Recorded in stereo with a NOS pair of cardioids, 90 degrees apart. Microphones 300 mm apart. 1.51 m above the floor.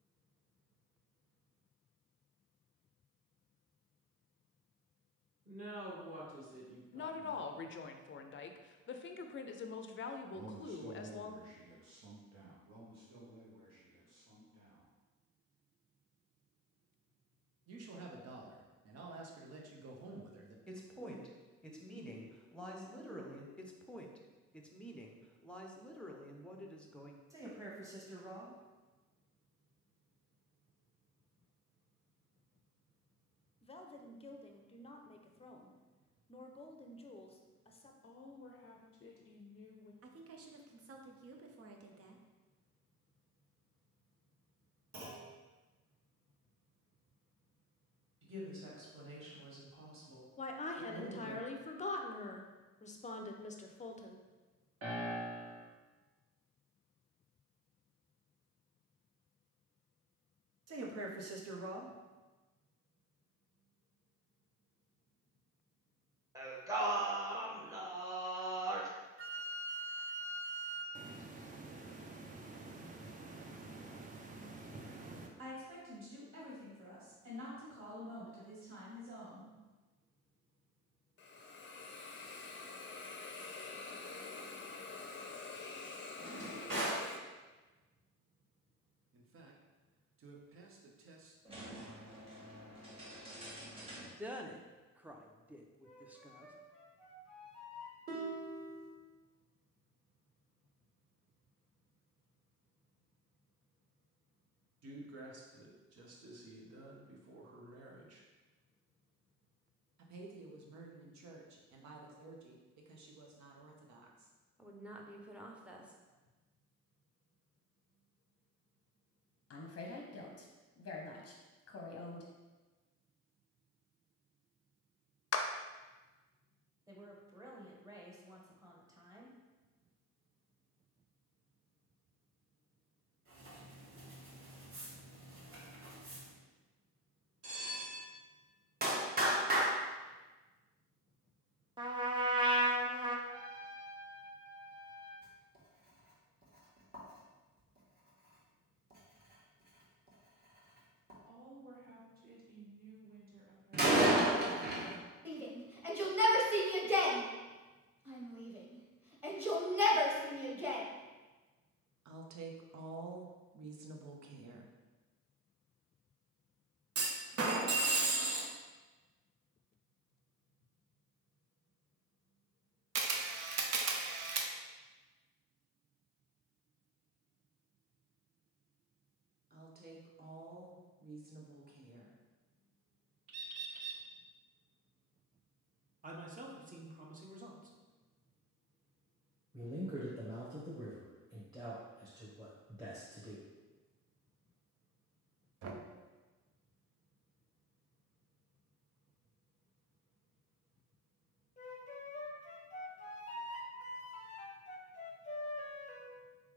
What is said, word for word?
Now what is it you... Not at all, rejoined Thorndyke. The fingerprint is a most valuable well, clue as long... Where she had sunk down. Well, was still where she had sunk down. You shall have a dollar, and I'll ask her to let you go home with her. The... Its point, its meaning, lies literally in its point. Its meaning lies literally in what it is going... Say a prayer for Sister Rob. Velvet and gilding do not make a throne, nor gold and jewels a scepter. All were habited in new... I think I should have consulted you before I did that. To give this explanation was impossible. Why, I had entirely forgotten her, responded Mister Fulton. Say a prayer for Sister Rob. Come, Lord. I expect him to do everything for us, and not to call a moment of his time his own. In fact, to have passed the test... Done it, cried Dick with disgust. Jude grasped it just as he had done before her marriage. Apathia was murdered in church and by the clergy because she was not Orthodox. I would not be put off thus. I'm afraid I don't. Very much. Corey owned. They were a brilliant race once upon a time. All were habited in new winter of leaving, and you'll never see me again. I'm leaving, and you'll never see me again. I'll take all reasonable care. I'll take all reasonable care. I myself have seen promising results. We lingered at the mouth of the river in doubt as to what best to do.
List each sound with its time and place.
5.5 s a woman speaking: 25° right, 1.2 m
6.9 s a woman speaking: 40° left, 0.5 m
10.3 s a man speaking: 65° right, 0.8 m
12.7 s a man speaking: 60° right, 2.0 m
17.7 s a man speaking: 60° right, 0.9 m
20.7 s a man speaking: 5° left, 0.9 m
23.6 s a man speaking: 5° left, 0.6 m
27.3 s a man speaking: 10° right, 1.3 m
33.6 s a woman speaking: 20° left, 0.6 m
38.0 s a woman speaking: 40° left, 0.5 m
40.0 s a woman speaking: 55° right, 0.8 m
44.9 s a clunk: 65° right, 1.5 m
48.2 s a woman speaking: 45° right, 1.9 m
50.4 s a woman speaking: 25° left, 0.5 m
54.8 s a piano: 55° right, 1.6 m
60.7 s a man speaking: 55° right, 0.9 m
66.3 s singing: 10° right, 0.9 m
69.2 s a flute: 45° right, 0.6 m
71.0 s a hiss: 25° right, 0.6 m
75.4 s a woman speaking: 45° right, 1.9 m
81.2 s a hiss: 40° left, 0.6 m
86.2 s a drawer: 40° right, 1.9 m
89.1 s a man speaking: 45° right, 0.8 m
91.5 s a squeak: 20° right, 1.4 m
94.2 s a woman speaking: 5° right, 0.6 m
95.8 s a flute: straight ahead, 1.1 m
98.1 s a guitar: 30° right, 1.8 m
104.8 s a man speaking: 55° right, 1.2 m
110.0 s a woman speaking: 70° right, 1.0 m
114.6 s a woman speaking: 5° right, 0.7 m
119.5 s a woman speaking: 50° left, 0.7 m
125.3 s a clap: 55° left, 0.6 m
126.9 s a woman speaking: 10° right, 1.1 m
133.2 s writing: 45° right, 1.8 m
137.4 s a bell: 55° right, 1.6 m
138.8 s a clap: 30° right, 1.1 m
141.8 s a trumpet: 15° right, 0.5 m
143.3 s a trumpet: 35° right, 1.9 m
145.2 s writing: 30° right, 1.5 m
151.3 s a woman speaking: 30° right, 1.4 m
153.7 s a door slam: 35° right, 1.2 m
155.2 s a shout: 5° right, 1.0 m
162.1 s a woman speaking: 70° right, 0.7 m
166.9 s a clunk: 50° right, 0.8 m
172.9 s a camera shutter: 60° right, 0.7 m
179.5 s a woman speaking: 30° right, 1.3 m
183.3 s a bird: 60° right, 0.6 m
186.0 s a man speaking: 25° right, 0.9 m
189.5 s a man speaking: 15° right, 1.1 m
195.6 s knocking: 55° right, 0.6 m
201.6 s a flute: 25° left, 0.7 m